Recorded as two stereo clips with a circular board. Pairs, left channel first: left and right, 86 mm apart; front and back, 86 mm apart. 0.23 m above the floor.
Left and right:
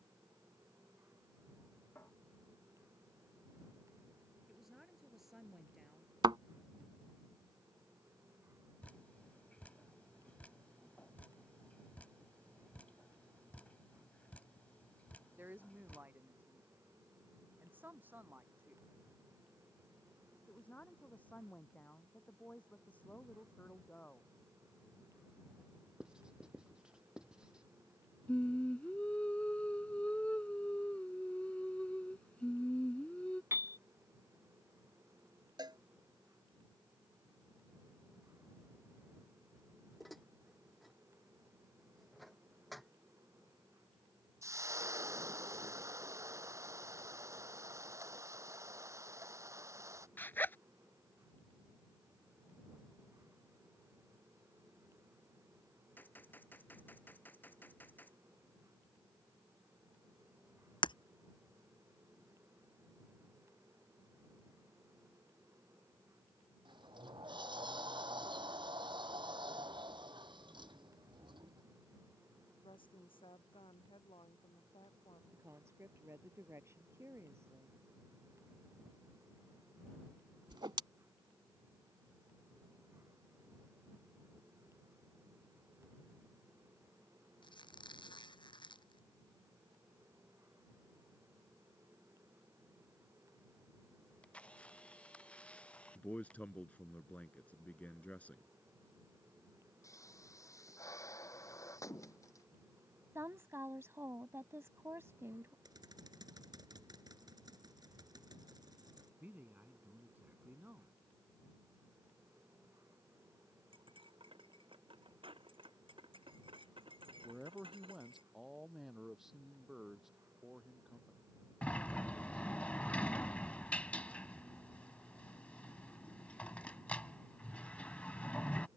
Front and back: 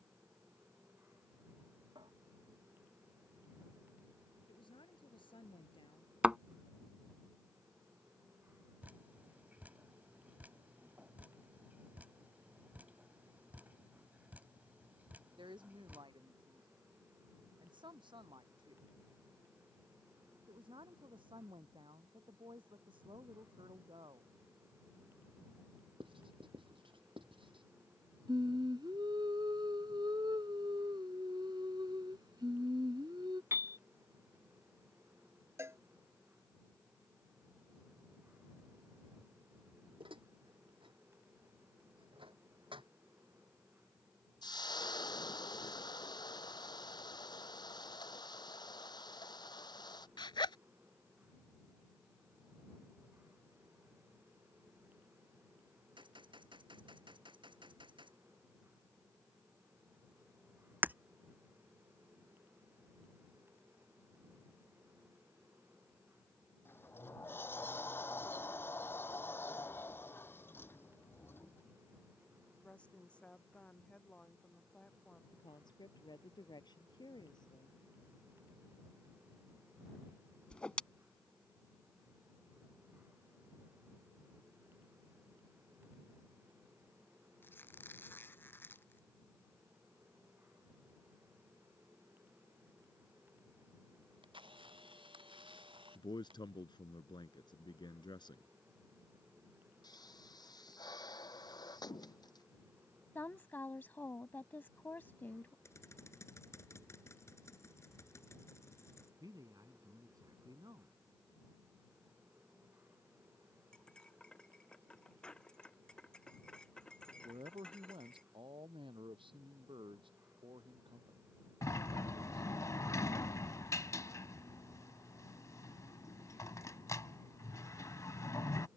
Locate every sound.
1.9 s a cupboard door: 155° left
4.5 s a woman speaking: 5° right
6.2 s a thud: 105° right
8.8 s dripping: 140° left
15.4 s a woman speaking: 160° right
20.5 s a woman speaking: 165° left
26.0 s writing: 170° right
28.3 s singing: 165° left
33.5 s a piano: 135° right
35.6 s a cowbell: 125° right
40.0 s dishes clattering: straight behind
44.4 s frying: 35° right
50.2 s a zipper: 25° left
56.0 s a gunshot: 160° left
60.8 s breaking glass: 110° left
66.7 s a sliding door: 65° right
72.6 s a woman speaking: 75° left
75.3 s a woman speaking: 30° right
80.5 s a whoosh: 80° right
87.4 s a squeak: 65° left
94.0 s a camera shutter: 165° left
96.0 s a man speaking: 20° left
99.8 s a pop: 35° left
103.2 s a woman speaking: 55° right
105.7 s typing on a keyboard: 55° right
109.2 s a man speaking: 155° right
113.7 s cutlery clinking: 80° right
117.2 s a man speaking: 175° right
121.6 s a sliding door: 25° left